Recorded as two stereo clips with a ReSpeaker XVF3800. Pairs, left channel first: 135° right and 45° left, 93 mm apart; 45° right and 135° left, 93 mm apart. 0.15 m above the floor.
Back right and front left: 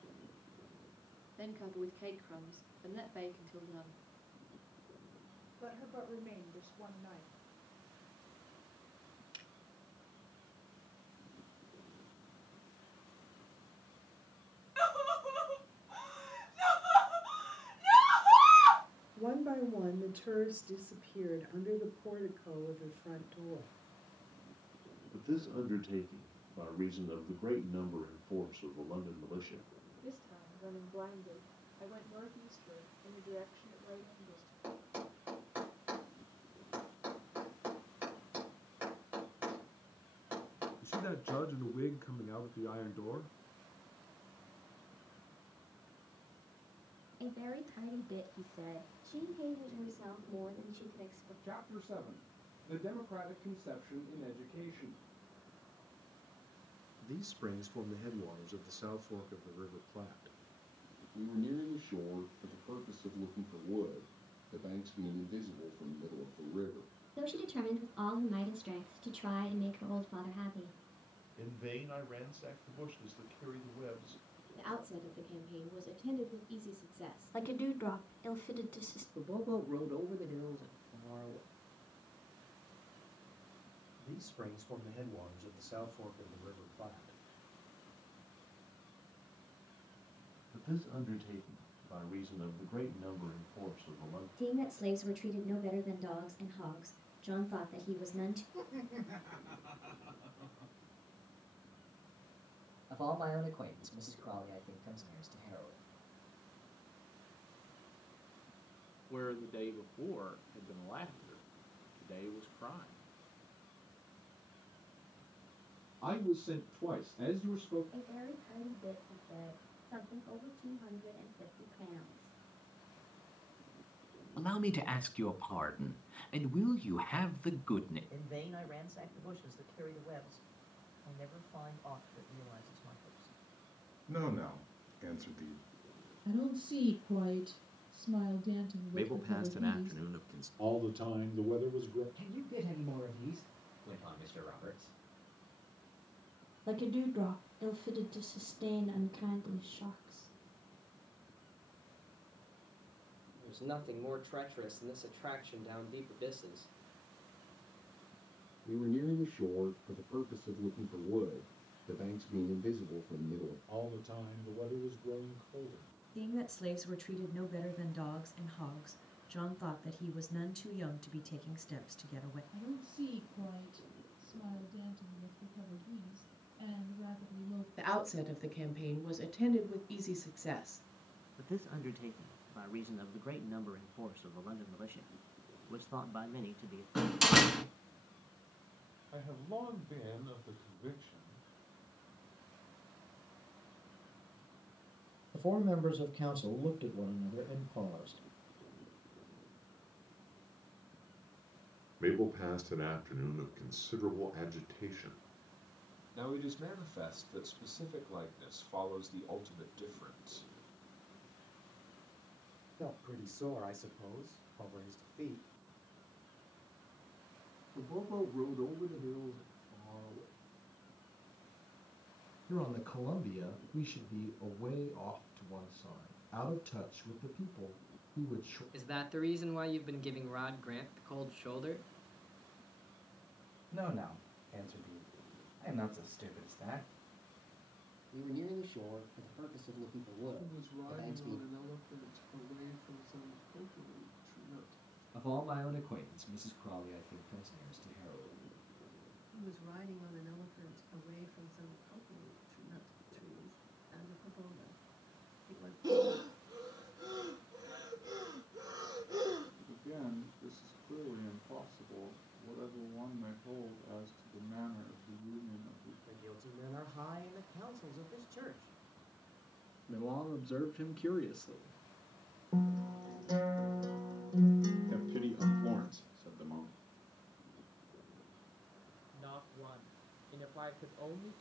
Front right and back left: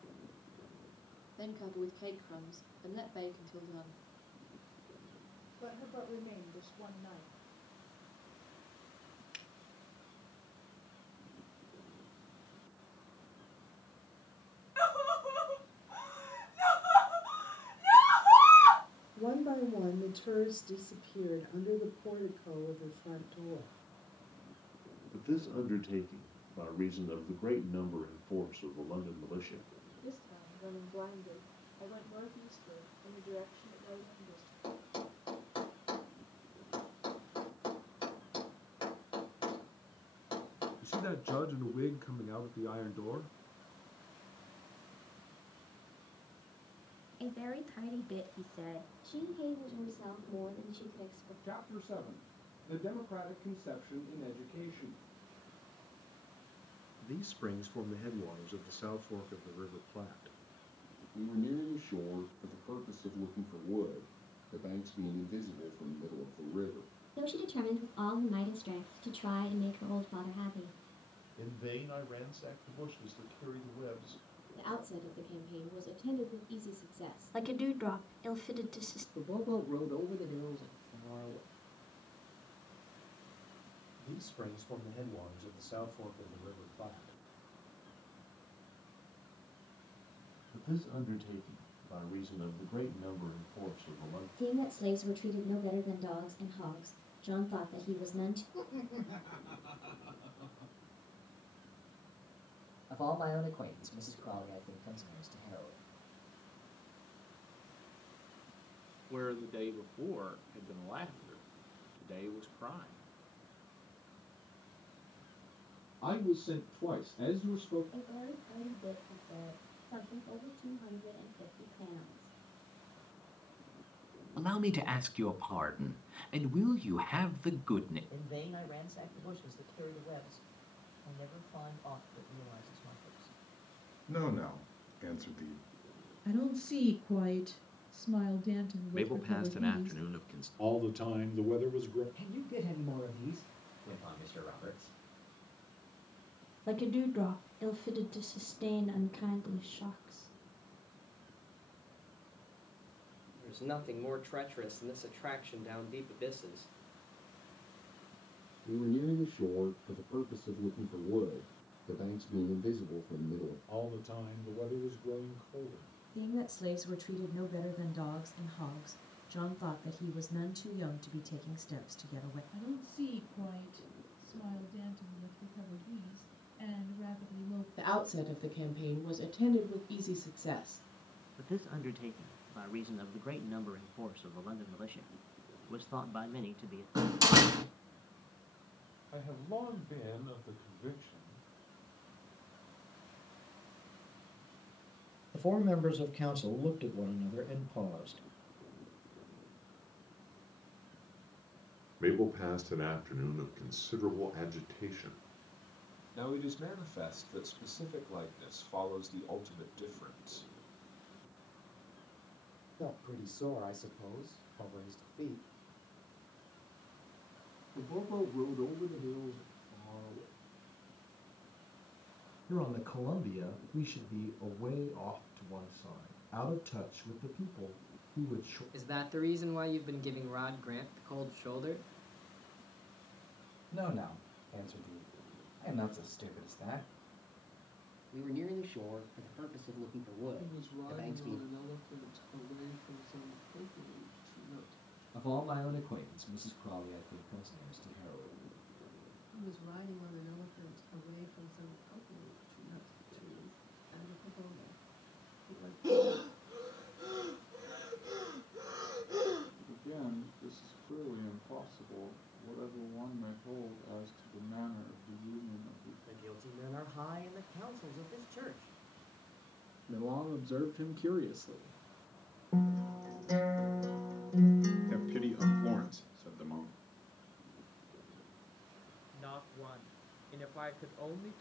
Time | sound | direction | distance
1.4 | a woman speaking | 20° right | 2 m
5.6 | a woman speaking | 20° right | 3.5 m
9.3 | a finger snap | 55° left | 3 m
14.8 | a scream | 55° right | 1.1 m
19.2 | a woman speaking | 30° right | 2.5 m
25.1 | a man speaking | 10° left | 3.5 m
30.0 | a woman speaking | 10° right | 6 m
34.6 | a thud | 25° right | 6 m
40.8 | a man speaking | 90° right | 1.4 m
47.2 | a woman speaking | 35° left | 2 m
49.0 | a woman speaking | 10° right | 6.5 m
51.4 | a man speaking | 5° right | 4 m
57.0 | a man speaking | 15° left | 2.0 m
61.1 | a man speaking | 15° left | 3.5 m
67.2 | a woman speaking | 35° right | 5 m
71.4 | a man speaking | 30° right | 3.5 m
74.6 | a woman speaking | 35° right | 6 m
77.3 | a woman speaking | 130° right | 1.3 m
79.2 | a man speaking | 10° right | 2.5 m
84.0 | a man speaking | 5° right | 6.5 m
90.5 | a man speaking | 30° right | 5.5 m
94.4 | a woman speaking | 40° right | 4 m
98.5 | laughter | 10° right | 7 m
102.9 | a man speaking | 5° left | 5 m
109.1 | a man speaking | 170° right | 1.1 m
116.0 | a man speaking | 35° right | 4.5 m
117.9 | a woman speaking | 30° right | 6.5 m
124.4 | a man speaking | straight behind | 1.1 m
128.1 | a man speaking | 25° right | 8 m
134.1 | a man speaking | straight ahead | 2.5 m
136.2 | a woman speaking | 35° left | 2.5 m
138.9 | a man speaking | 25° left | 1.2 m
140.6 | a man speaking | 40° left | 3 m
142.2 | a man speaking | 10° left | 4 m
146.7 | a woman speaking | 15° left | 2.5 m
153.4 | a man speaking | 25° left | 3.5 m
158.7 | a man speaking | 30° right | 6.5 m
163.7 | a man speaking | 10° left | 4 m
166.2 | a woman speaking | 55° right | 2 m
172.5 | a woman speaking | 20° left | 4 m
177.8 | a woman speaking | 45° right | 2.5 m
181.4 | a man speaking | 80° left | 1.1 m
186.9 | a door slam | 130° left | 1.2 m
189.1 | a man speaking | 10° left | 4 m
195.3 | a man speaking | 40° left | 3 m
202.0 | a man speaking | 95° left | 2.0 m
206.2 | a man speaking | 5° left | 5 m
212.8 | a man speaking | 15° right | 7.5 m
217.8 | a man speaking | straight ahead | 6 m
222.5 | a man speaking | 80° right | 1.8 m
228.7 | a man speaking | 125° left | 1.5 m
233.7 | a man speaking | 25° right | 5 m
238.1 | a man speaking | 65° left | 3 m
240.4 | a woman speaking | 10° right | 5 m
245.1 | a man speaking | 35° right | 4.5 m
249.3 | a woman speaking | 10° right | 8.5 m
255.8 | breathing | 90° left | 1.3 m
259.7 | a man speaking | 10° right | 3.5 m
266.1 | a man speaking | 85° left | 2.5 m
269.9 | a man speaking | 140° left | 1.3 m
272.5 | a guitar | 80° left | 2.5 m
274.9 | a man speaking | 40° left | 3 m
279.1 | a woman speaking | 35° left | 1.8 m